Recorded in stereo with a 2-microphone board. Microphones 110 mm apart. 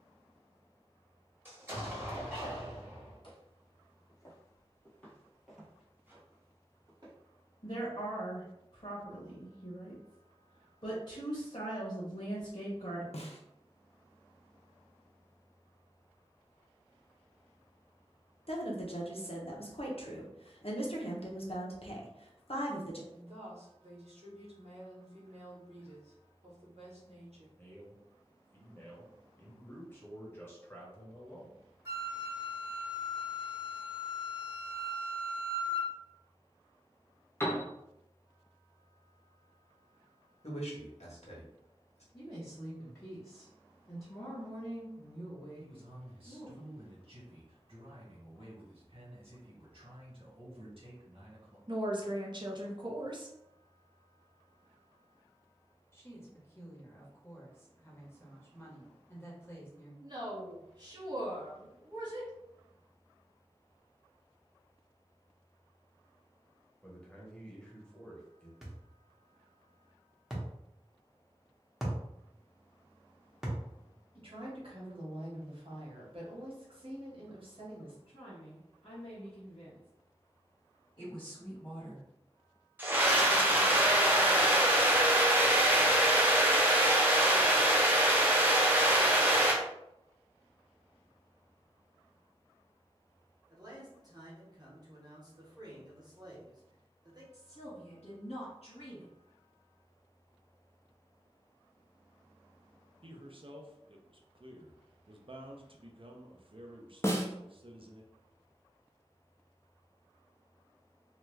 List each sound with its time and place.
1.4 s an explosion: 20° right (ahead or behind), 1.1 m
3.2 s footsteps: 50° left (ahead or behind), 1.7 m; by 7.2 s 40° right (ahead or behind), 1.5 m
7.6 s a woman speaking: 55° left (ahead or behind), 0.9 m
13.1 s a snare drum: 70° left (ahead or behind), 0.5 m
18.5 s a woman speaking: 60° left (ahead or behind), 0.7 m
23.1 s a woman speaking: 70° right (ahead or behind), 1.1 m
27.6 s a man speaking: 20° left (ahead or behind), 1.2 m
31.9 s a flute: 25° right (ahead or behind), 1.3 m
37.4 s a piano: 20° left (ahead or behind), 0.8 m
40.4 s a man speaking: 80° left, 1.1 m
42.1 s a woman speaking: 25° left (ahead or behind), 0.9 m
45.6 s a man speaking: 60° right (ahead or behind), 1.4 m
51.7 s a woman speaking: 45° right (ahead or behind), 0.6 m
55.9 s a woman speaking: 20° left (ahead or behind), 1.1 m
60.0 s a woman speaking: 40° right (ahead or behind), 1.2 m
66.8 s a man speaking: 5° left (ahead or behind), 1.1 m
68.6 s a thud: 5° right (ahead or behind), 0.8 m
74.2 s a woman speaking: 55° right (ahead or behind), 1.2 m
78.1 s a woman speaking: 55° left (ahead or behind), 1.0 m
81.0 s a woman speaking: 45° left (ahead or behind), 1.4 m
82.8 s a scream: 15° right (ahead or behind), 0.9 m
93.5 s a man speaking: 35° right (ahead or behind), 1.2 m
97.3 s a woman speaking: 75° left (ahead or behind), 1.5 m
103.0 s a man speaking: 50° right (ahead or behind), 0.6 m
107.0 s a snare drum: 25° left (ahead or behind), 0.5 m